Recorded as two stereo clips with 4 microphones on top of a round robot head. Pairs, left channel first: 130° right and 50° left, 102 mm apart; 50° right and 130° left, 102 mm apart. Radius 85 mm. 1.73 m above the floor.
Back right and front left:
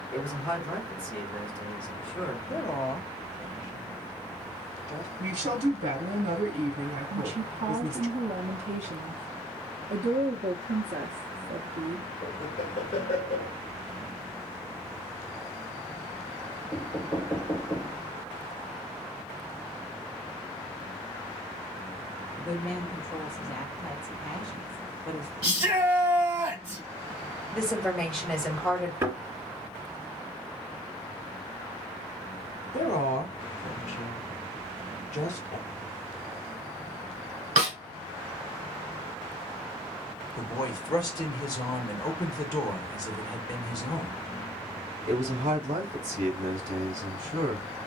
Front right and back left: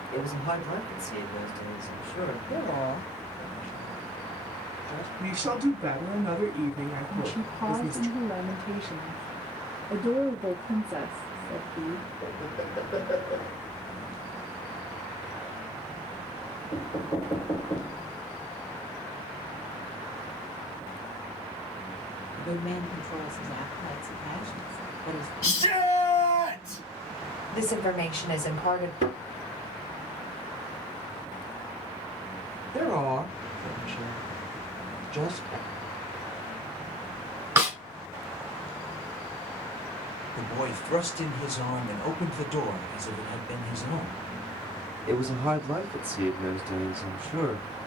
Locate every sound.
0.1 s a man speaking: 55° right, 1.7 m
2.5 s a woman speaking: 70° right, 0.7 m
5.2 s a woman speaking: 75° left, 1.1 m
7.1 s a woman speaking: 50° left, 0.6 m
12.2 s laughter: 110° right, 0.9 m
16.7 s knocking: 75° right, 0.5 m
22.4 s a woman speaking: 70° right, 0.7 m
25.4 s a shout: 10° right, 1.4 m
27.5 s a woman speaking: 45° right, 1.9 m
29.0 s a thud: 20° right, 2.5 m
32.7 s a woman speaking: 140° right, 1.0 m
37.6 s a snare drum: 65° left, 1.0 m
40.4 s a man speaking: 80° right, 1.2 m
45.1 s a man speaking: 55° left, 1.1 m